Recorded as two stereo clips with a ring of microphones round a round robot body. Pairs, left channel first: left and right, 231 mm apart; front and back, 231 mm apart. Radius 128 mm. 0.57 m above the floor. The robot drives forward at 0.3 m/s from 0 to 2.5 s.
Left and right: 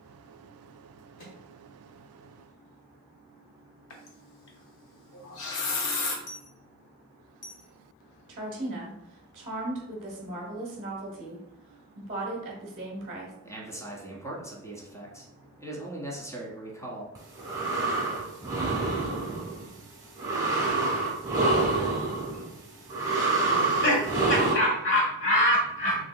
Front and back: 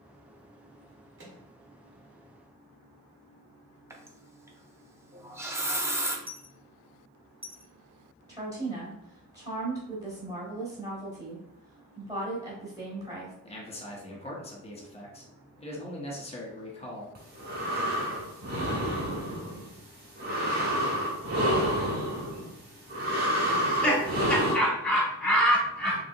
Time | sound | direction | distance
1.2 | a microwave | 145° left | 1.3 m
3.9 | a running tap | 100° left | 0.6 m
6.3 | a dropped coin | 110° left | 0.5 m
8.3 | a woman speaking | 120° right | 1.1 m
13.4 | a man speaking | 25° left | 0.9 m
17.1 | breathing | 160° right | 1.2 m
23.6 | laughter | 85° left | 1.4 m